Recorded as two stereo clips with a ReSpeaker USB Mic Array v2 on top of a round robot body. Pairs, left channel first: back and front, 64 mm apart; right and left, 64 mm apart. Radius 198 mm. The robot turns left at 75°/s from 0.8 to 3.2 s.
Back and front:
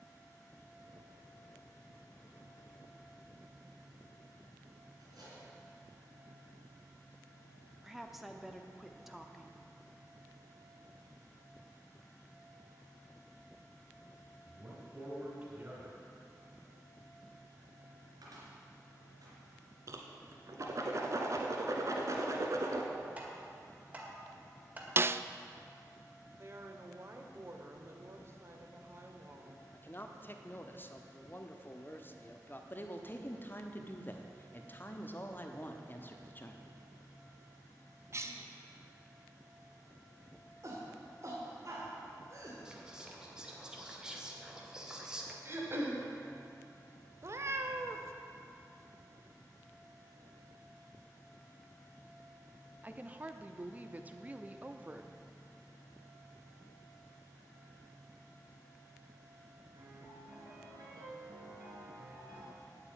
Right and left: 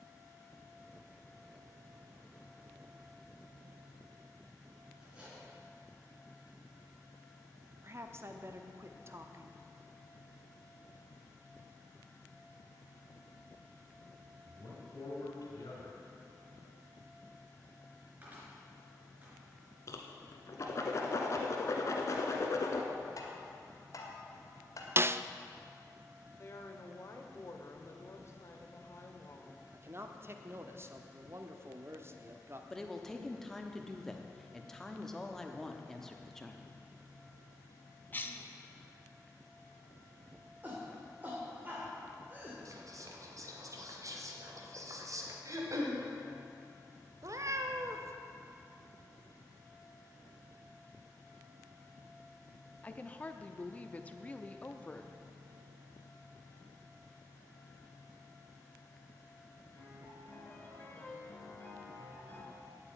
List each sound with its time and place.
5.0 s cutlery clinking: 20° left, 4 m
7.8 s a woman speaking: 85° left, 1.2 m
14.4 s a man speaking: 65° right, 3 m
18.2 s a cupboard door: 25° left, 3 m
19.9 s a whoosh: 40° right, 1.0 m
23.2 s tapping: 65° right, 2 m
25.0 s a snare drum: 45° left, 0.5 m
26.4 s a woman speaking: 45° right, 1.6 m
29.7 s a man speaking: 130° left, 1.2 m
32.7 s a woman speaking: 170° right, 1.4 m
38.1 s a cough: 35° right, 1.7 m
40.6 s a shout: 30° left, 2.5 m
42.6 s whispering: 75° left, 2.5 m
45.5 s throat clearing: 50° left, 2.0 m
47.2 s a cat meowing: 50° left, 0.7 m
52.8 s a woman speaking: 40° right, 1.0 m
59.7 s a piano: 25° right, 4.5 m